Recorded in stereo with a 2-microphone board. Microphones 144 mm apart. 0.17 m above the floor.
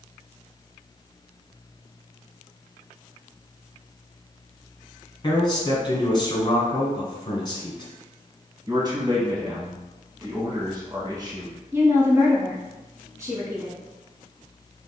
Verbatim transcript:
Harold stepped into a Sirocco puff from his heat. "You're too late, madame. The orders are issued." "You know the murderer," she repeated.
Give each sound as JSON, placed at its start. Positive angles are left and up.
{"t": 5.2, "sound": "a man speaking", "side_deg": 30, "distance_m": 1.4}
{"t": 8.7, "sound": "a man speaking", "side_deg": -30, "distance_m": 1.2}
{"t": 11.7, "sound": "a woman speaking", "side_deg": -20, "distance_m": 1.4}